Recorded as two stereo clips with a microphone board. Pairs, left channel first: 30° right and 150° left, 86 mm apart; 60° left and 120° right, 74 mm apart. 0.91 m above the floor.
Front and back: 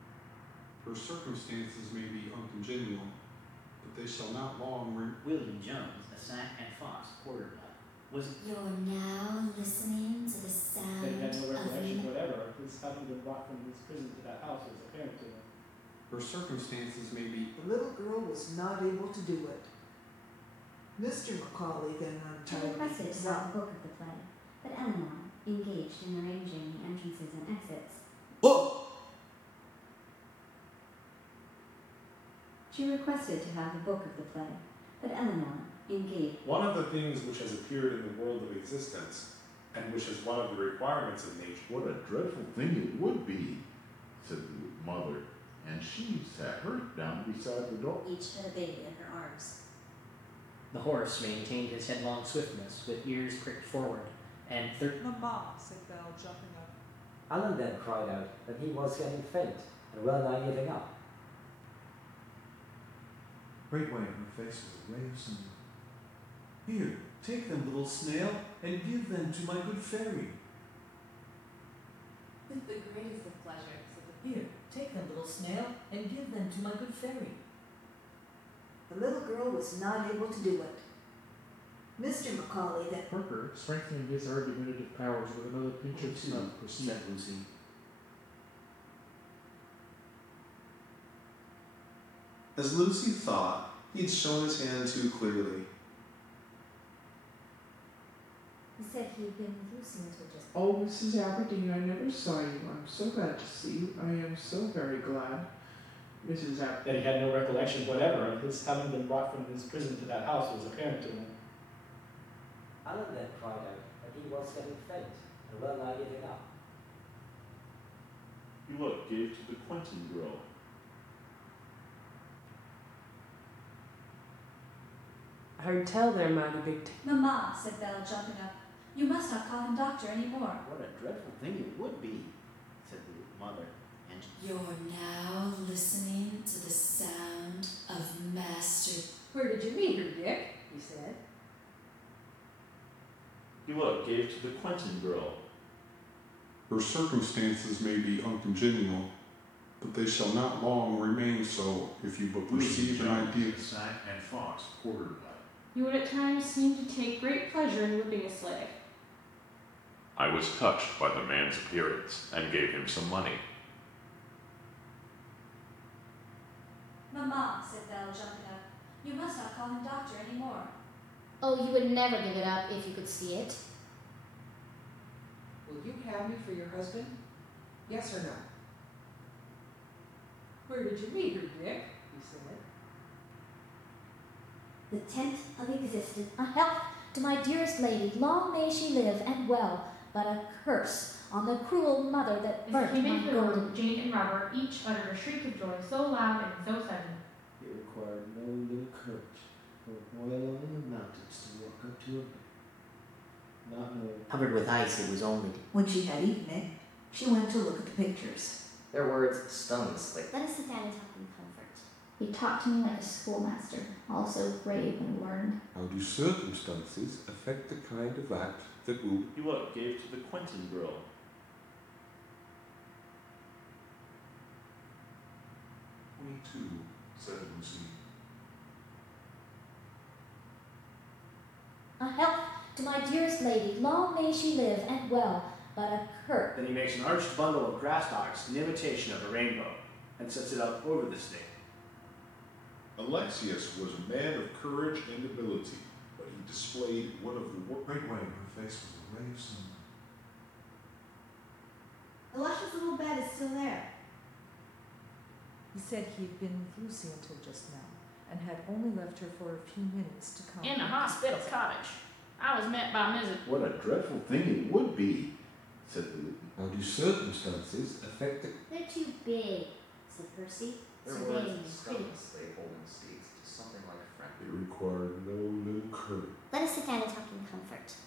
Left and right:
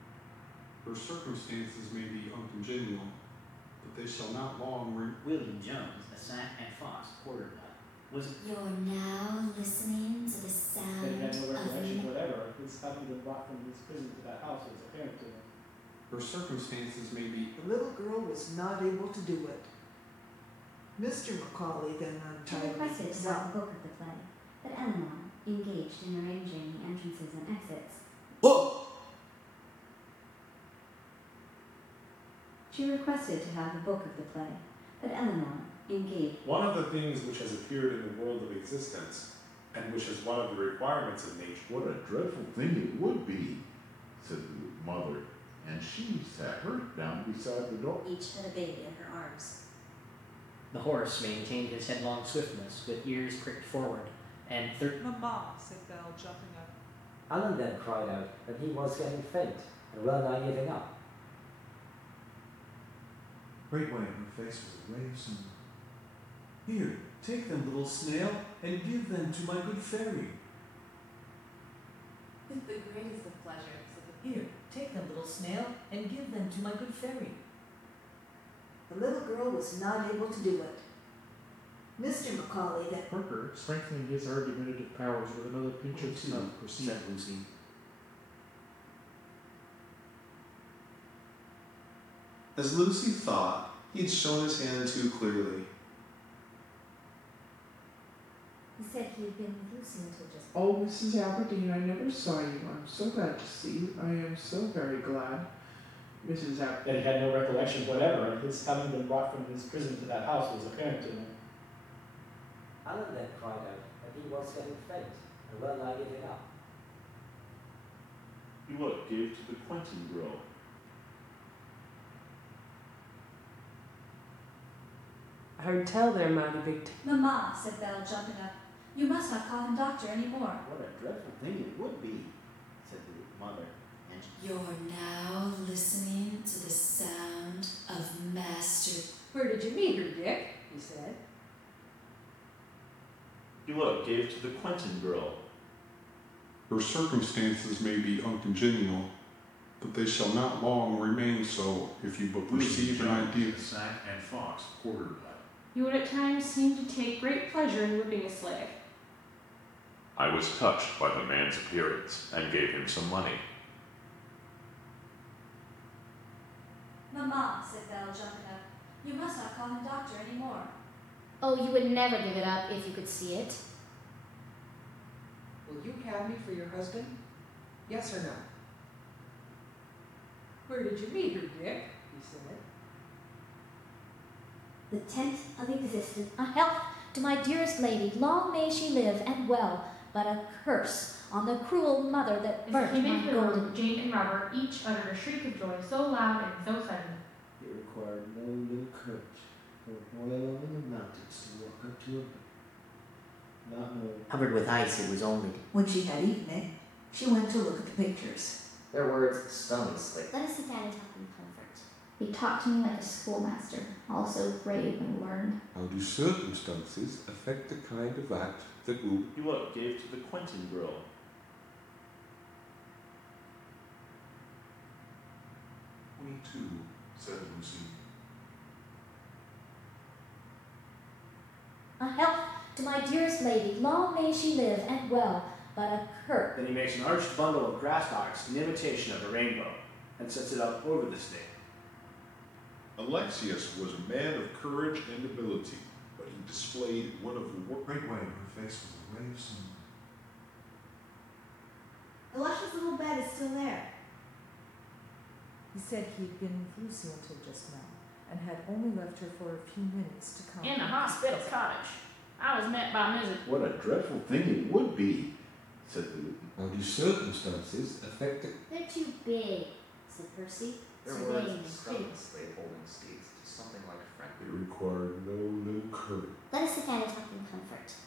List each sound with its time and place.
0.8 s a man speaking: 110° left, 1.5 m
5.2 s a man speaking: 95° left, 1.0 m
8.4 s a woman speaking: 170° left, 1.4 m
11.0 s a man speaking: 140° right, 1.0 m
16.1 s a man speaking: 80° right, 0.9 m
17.6 s a woman speaking: 10° right, 0.9 m
22.5 s a woman speaking: 80° right, 0.7 m
28.4 s a shout: 135° right, 0.5 m
32.7 s a woman speaking: 140° left, 1.8 m
36.5 s a man speaking: 70° right, 1.4 m
41.7 s a man speaking: 95° right, 0.6 m
48.0 s a woman speaking: 35° right, 2 m
50.7 s a man speaking: 5° left, 0.5 m
55.0 s a woman speaking: 15° right, 0.5 m
57.3 s a man speaking: 160° right, 0.7 m
63.7 s a man speaking: 95° right, 0.6 m
66.7 s a man speaking: 95° left, 0.8 m
72.5 s a woman speaking: 175° left, 1.2 m
74.2 s a man speaking: 15° right, 1.1 m
78.9 s a woman speaking: 85° left, 0.9 m
83.1 s a man speaking: 40° right, 0.5 m
85.9 s a man speaking: 165° left, 1.0 m
92.6 s a man speaking: 45° right, 1.0 m
98.8 s a woman speaking: 60° right, 1.2 m
100.5 s a woman speaking: 75° right, 2 m
106.8 s a man speaking: 100° right, 1.7 m
112.8 s a man speaking: 100° right, 1.9 m
118.7 s a man speaking: 65° right, 1.7 m
125.6 s a woman speaking: 160° right, 0.5 m
127.0 s a woman speaking: 85° right, 2 m
130.7 s a man speaking: 120° right, 0.8 m
134.4 s a woman speaking: 140° left, 1.2 m
139.3 s a woman speaking: 150° left, 1.0 m
143.7 s a man speaking: 30° right, 1.6 m
146.7 s a man speaking: 130° left, 0.7 m
152.5 s a man speaking: 35° right, 1.9 m
155.8 s a woman speaking: 140° left, 1.2 m
160.2 s a man speaking: 40° left, 0.6 m
167.1 s a woman speaking: 100° right, 1.9 m
171.4 s a woman speaking: straight behind, 0.6 m
175.7 s a woman speaking: 40° right, 1.5 m
180.7 s a woman speaking: 140° left, 0.6 m
184.9 s a woman speaking: 30° right, 1.6 m
186.4 s a woman speaking: 15° right, 0.6 m
192.7 s a woman speaking: 165° left, 1.9 m
197.6 s a man speaking: 95° left, 1.9 m
204.3 s a man speaking: 115° left, 0.6 m
205.7 s a woman speaking: 30° left, 1.0 m
208.9 s a man speaking: 60° left, 1.0 m
210.3 s a woman speaking: 90° left, 0.7 m
212.2 s a woman speaking: 15° right, 0.6 m
215.8 s a man speaking: 155° right, 0.6 m
219.4 s a man speaking: 100° left, 0.7 m
226.2 s a man speaking: 160° left, 1.6 m
232.0 s a woman speaking: 10° left, 0.9 m
236.6 s a man speaking: 80° left, 1.4 m
243.0 s a man speaking: 40° right, 0.9 m
247.9 s a man speaking: 40° right, 2.5 m
252.3 s a woman speaking: 80° right, 2 m
255.7 s a woman speaking: 75° left, 0.5 m
260.6 s a woman speaking: 105° right, 0.6 m
263.5 s a man speaking: 65° right, 0.9 m
266.6 s a man speaking: 150° right, 0.9 m
268.7 s a woman speaking: 145° right, 0.7 m
271.1 s a man speaking: 170° left, 1.1 m
274.4 s a man speaking: 85° right, 1.9 m
276.5 s a woman speaking: 55° left, 0.7 m